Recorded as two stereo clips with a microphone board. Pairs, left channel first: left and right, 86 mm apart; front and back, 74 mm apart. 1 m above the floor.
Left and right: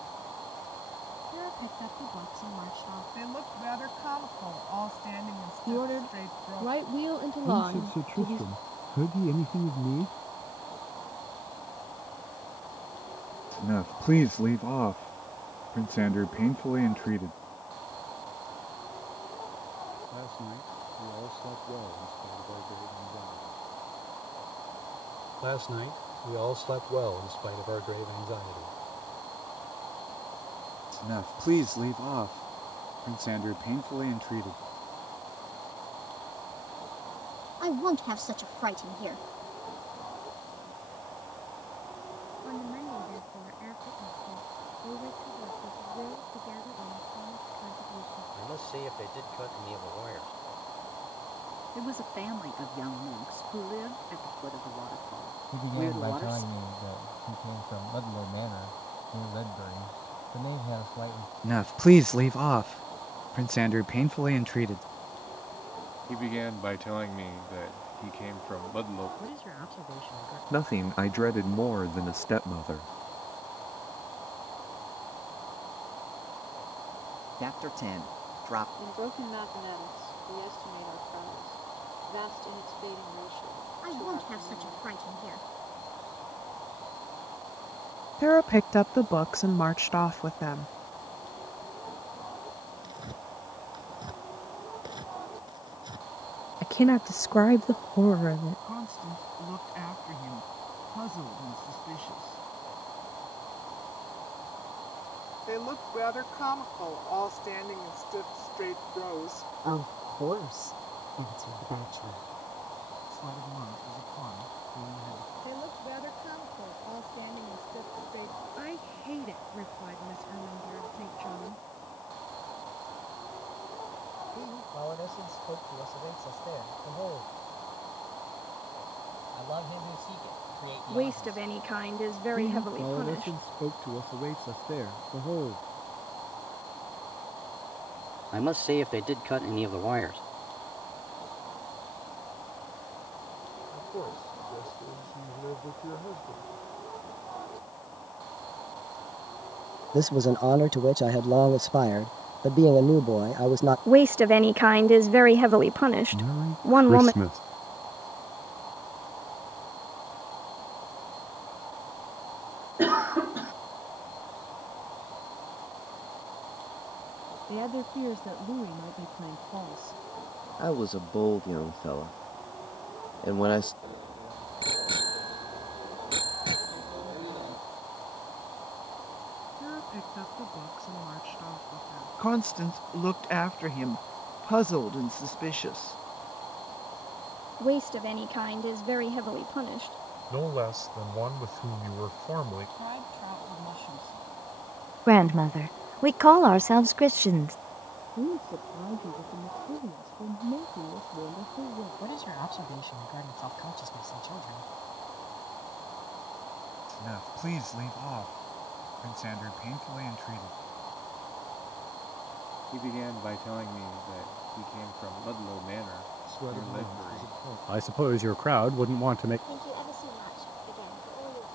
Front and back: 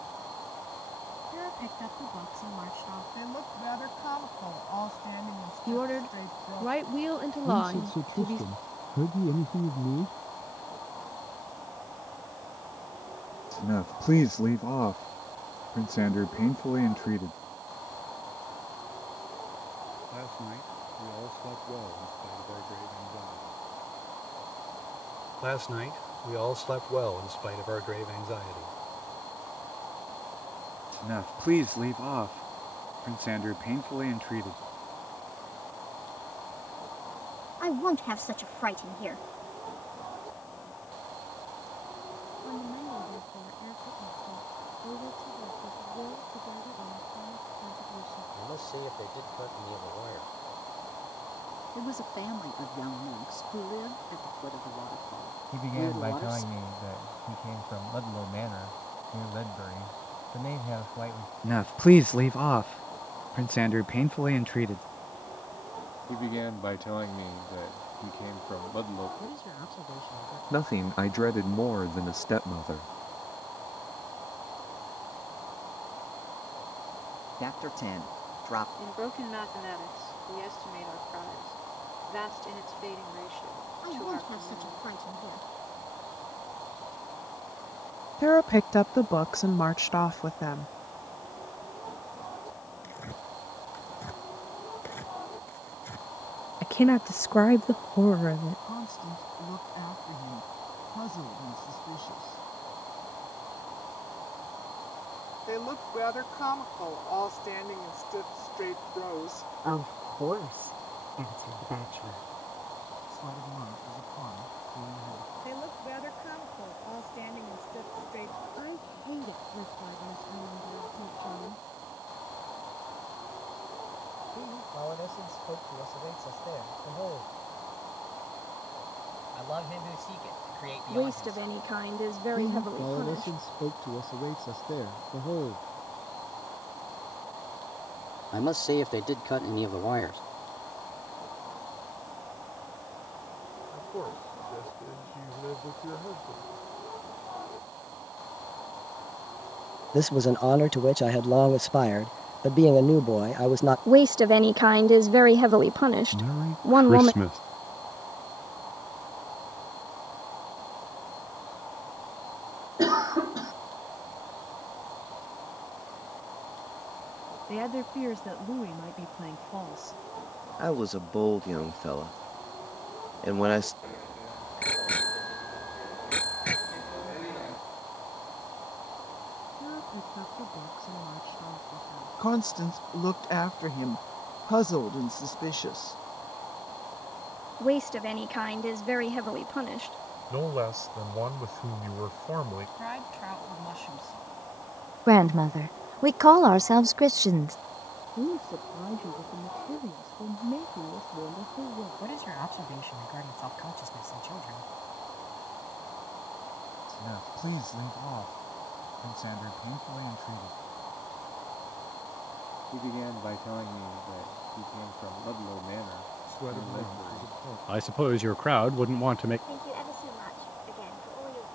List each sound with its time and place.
1.3 s a woman speaking: 130° right
3.1 s a woman speaking: 30° right
5.7 s a woman speaking: 95° right
7.5 s a man speaking: 25° left
13.5 s a man speaking: 25° left
20.1 s a man speaking: 120° right
25.4 s a man speaking: 90° right
30.9 s a man speaking: 115° right
37.6 s a woman speaking: 60° right
42.4 s a woman speaking: 20° right
48.4 s a man speaking: 10° left
51.8 s a woman speaking: 25° right
55.5 s a man speaking: 60° left
61.4 s a man speaking: 25° left
66.1 s a man speaking: 10° left
69.2 s a man speaking: 10° left
70.5 s a man speaking: 35° left
77.4 s a man speaking: 40° right
78.8 s a woman speaking: 95° right
83.8 s a woman speaking: 15° right
88.2 s a woman speaking: 35° left
92.8 s tearing paper: 60° right
96.6 s a woman speaking: 45° left
98.6 s a woman speaking: 15° right
105.5 s a woman speaking: 40° left
109.6 s a woman speaking: 120° right
113.1 s a man speaking: 35° left
115.4 s a woman speaking: 50° right
118.6 s a woman speaking: 10° right
124.3 s a man speaking: 40° left
129.3 s a man speaking: 95° right
130.9 s a woman speaking: 165° right
132.3 s a man speaking: 20° right
138.3 s a man speaking: 20° right
143.7 s a man speaking: 60° left
149.9 s a man speaking: 90° right
153.9 s a woman speaking: 155° right
156.1 s a man speaking: 110° right
162.8 s a cough: 155° right
167.5 s a woman speaking: 95° right
170.6 s a man speaking: 90° left
173.8 s a bicycle bell: 75° right
179.6 s a woman speaking: straight ahead
182.2 s a woman speaking: 15° left
187.6 s a woman speaking: 85° right
190.3 s a man speaking: 135° right
192.8 s a woman speaking: 95° right
195.1 s a woman speaking: 150° right
198.2 s a woman speaking: 100° right
202.0 s a man speaking: 55° left
206.9 s a man speaking: straight ahead
212.7 s a man speaking: 10° left
216.3 s a man speaking: 60° right
217.7 s a man speaking: 105° right
219.5 s a woman speaking: 65° left